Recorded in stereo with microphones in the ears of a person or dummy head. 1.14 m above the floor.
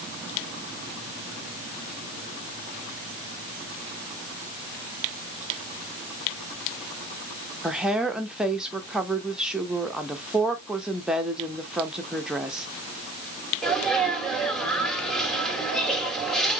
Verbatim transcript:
Her hair and face were covered with sugar, and a fork was embedded in the front of her dress.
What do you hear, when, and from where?
7.6 s a woman speaking: 5° right (ahead or behind), 0.9 m
13.6 s a sneeze: 5° left (ahead or behind), 2 m